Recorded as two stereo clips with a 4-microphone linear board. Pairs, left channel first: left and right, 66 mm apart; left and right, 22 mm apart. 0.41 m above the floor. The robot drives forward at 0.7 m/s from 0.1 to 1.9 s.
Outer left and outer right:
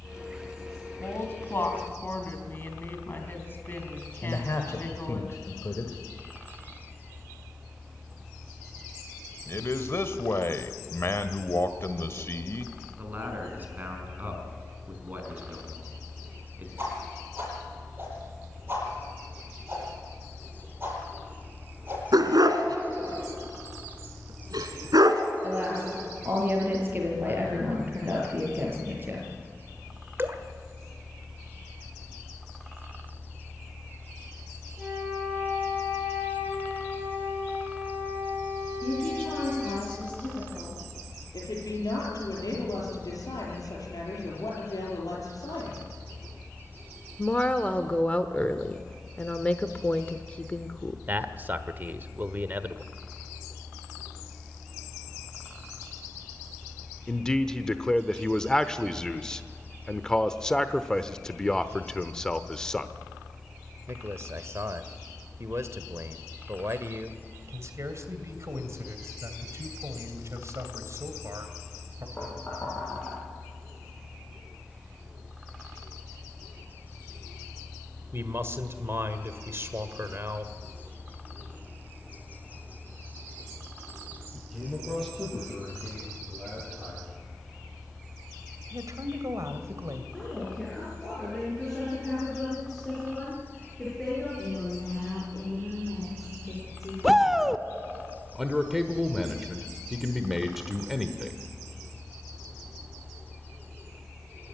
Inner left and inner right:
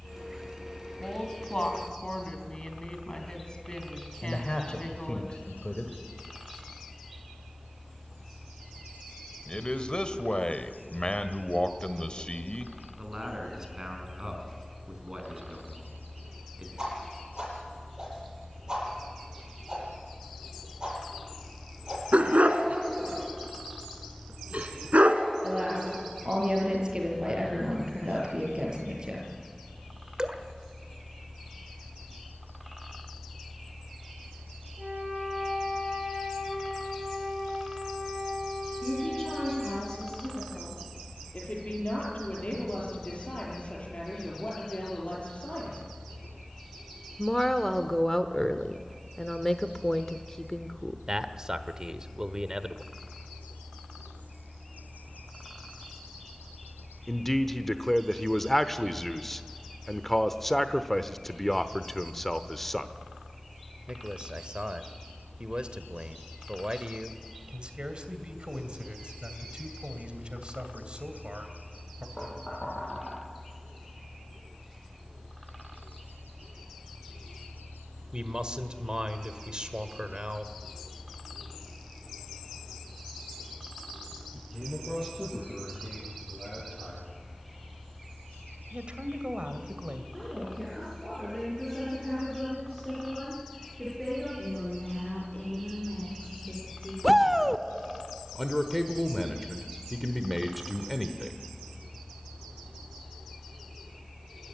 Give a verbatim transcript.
Old clock cornered me and made my head spin with And the Kent hatchet seemed giggling. included. It is this way, man who walked in the sea. The ladder is bound up with what is going. It Alas, all the evidence given by everyone turned out to be against Mitya. Yuki Chan's house was difficult. If it be not to enable us to decide in such matters, of what avail the life of science? Tomorrow I'll go out early, and I'll make a point of keeping cool. That, Socrates, will be inevitable. Indeed, he declared that he was actually Zeus, and caused sacrifices to be offered to himself as son. Nicholas, I saw it. He was to blame, but why do you? It can scarcely be coincidence that the two ponies which have suffered so far are... We mustn't mind if we swamp her now. He came across Jupiter and gave the lad time. You're trying to go out of the glade. I don't care how far they present to have a good special one. If they don't, they will have in the next sixty. Under a capable management, he can be made to do anything.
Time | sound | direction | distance
1.0 | a woman speaking | 40° left (ahead or behind) | 3 m
4.2 | a man speaking | 50° left (ahead or behind) | 1.7 m
9.5 | a man speaking | 40° left (ahead or behind) | 1.3 m
13.0 | a man speaking | 30° right (ahead or behind) | 4.5 m
16.8 | a whoosh | 35° right (ahead or behind) | 10 m
22.1 | a dog barking | 80° right | 2.0 m
25.4 | a woman speaking | 30° right (ahead or behind) | 7 m
30.2 | dripping | 40° right (ahead or behind) | 1.7 m
34.8 | a flute | 20° right (ahead or behind) | 8 m
38.8 | a woman speaking | 25° left (ahead or behind) | 7.5 m
41.3 | a woman speaking | 65° left (ahead or behind) | 7.5 m
47.2 | a woman speaking | 20° left (ahead or behind) | 0.8 m
51.1 | a man speaking | 30° right (ahead or behind) | 1.0 m
57.1 | a man speaking | 10° left (ahead or behind) | 0.8 m
63.9 | a man speaking | 45° right (ahead or behind) | 1.1 m
67.5 | a man speaking | 50° right (ahead or behind) | 2.5 m
72.2 | knocking | 20° left (ahead or behind) | 9.5 m
78.1 | a man speaking | 40° right (ahead or behind) | 1.7 m
84.3 | a man speaking | centre (ahead or behind) | 7 m
88.7 | a woman speaking | 55° right (ahead or behind) | 1.8 m
90.1 | a woman speaking | 10° left (ahead or behind) | 8.5 m
94.4 | a woman speaking | 55° left (ahead or behind) | 9 m
97.0 | a shout | 5° right (ahead or behind) | 0.7 m
98.3 | a man speaking | 5° right (ahead or behind) | 1.2 m